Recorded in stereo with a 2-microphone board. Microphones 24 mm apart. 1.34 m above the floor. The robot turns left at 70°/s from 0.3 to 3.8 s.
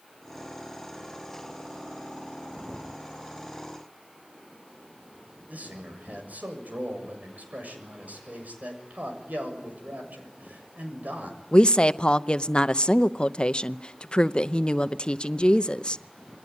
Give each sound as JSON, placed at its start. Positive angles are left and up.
{"t": 5.5, "sound": "a man speaking", "side_deg": -75, "distance_m": 7.0}
{"t": 11.5, "sound": "a woman speaking", "side_deg": 40, "distance_m": 0.9}